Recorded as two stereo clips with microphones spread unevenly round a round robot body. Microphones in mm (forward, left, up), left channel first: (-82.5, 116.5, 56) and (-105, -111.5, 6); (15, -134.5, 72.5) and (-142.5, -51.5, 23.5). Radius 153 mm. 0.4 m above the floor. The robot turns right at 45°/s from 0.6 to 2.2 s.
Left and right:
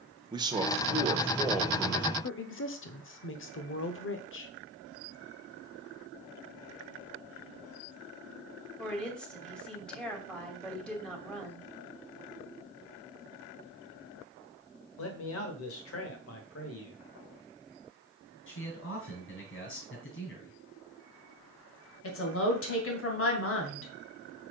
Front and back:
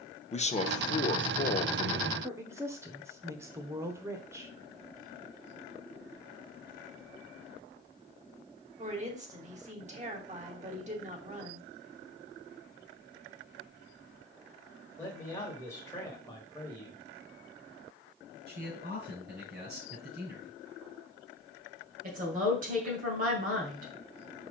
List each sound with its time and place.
0.3 s a man speaking: 75° right, 1.0 m; by 2.1 s 10° right, 1.0 m
2.2 s a woman speaking: 100° left, 1.0 m
8.8 s a woman speaking: 175° left, 2.5 m
15.0 s a man speaking: 60° left, 1.8 m
18.5 s a man speaking: 115° left, 5.5 m
22.0 s a woman speaking: 110° left, 3 m